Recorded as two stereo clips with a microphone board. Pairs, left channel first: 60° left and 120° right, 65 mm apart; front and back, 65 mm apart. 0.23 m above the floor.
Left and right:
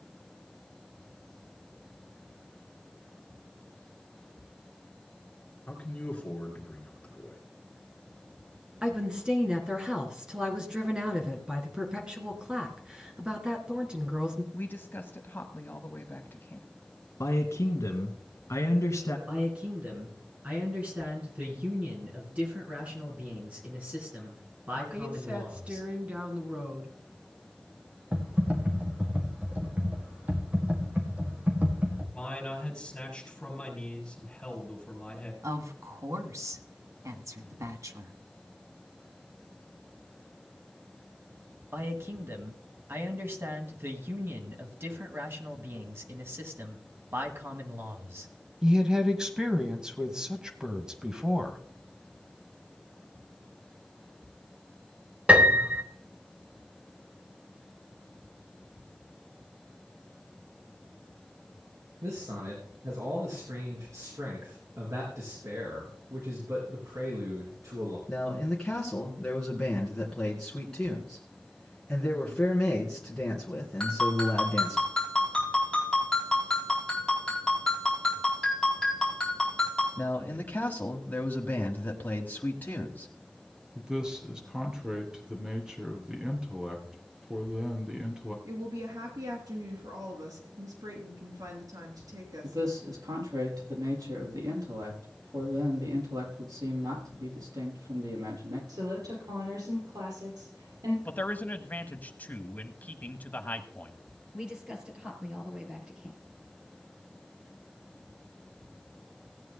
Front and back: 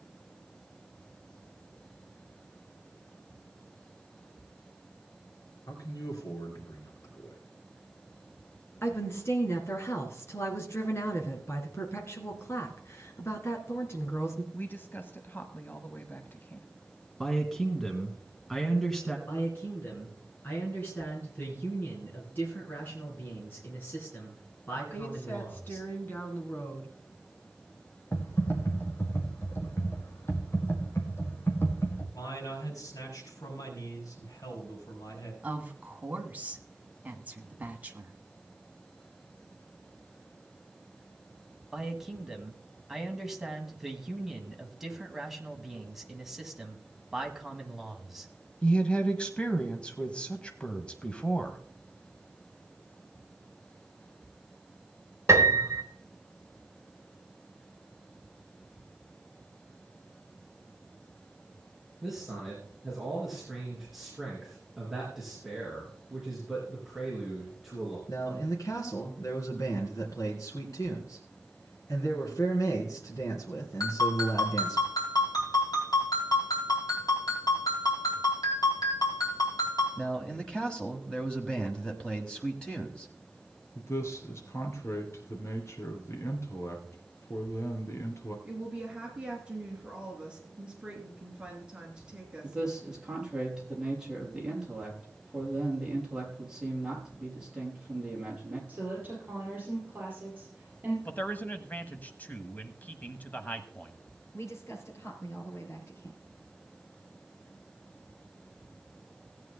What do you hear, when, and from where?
5.7 s a man speaking: 10° right, 3.5 m
8.8 s a woman speaking: 45° right, 2.5 m
14.5 s a woman speaking: 30° left, 1.2 m
17.2 s a man speaking: 90° left, 1.9 m
19.3 s a man speaking: 55° right, 3.5 m
24.9 s a woman speaking: 55° right, 2.5 m
28.1 s typing on a keyboard: 55° right, 2 m
32.1 s a man speaking: 20° right, 5.5 m
35.4 s a woman speaking: 120° right, 1.5 m
41.7 s a man speaking: 95° right, 1.8 m
48.6 s a woman speaking: 55° right, 1.2 m
55.3 s a piano: straight behind, 1.2 m
62.0 s a man speaking: 90° right, 3.5 m
68.1 s a man speaking: 20° right, 2.5 m
73.8 s a ringtone: 20° right, 4.5 m
80.0 s a man speaking: 65° left, 1.3 m
83.8 s a man speaking: 40° right, 3 m
88.5 s a woman speaking: 105° right, 3 m
92.4 s a man speaking: 100° right, 6 m
98.7 s a woman speaking: 115° right, 5 m
101.0 s a man speaking: 30° left, 1.2 m
104.3 s a woman speaking: 40° right, 4 m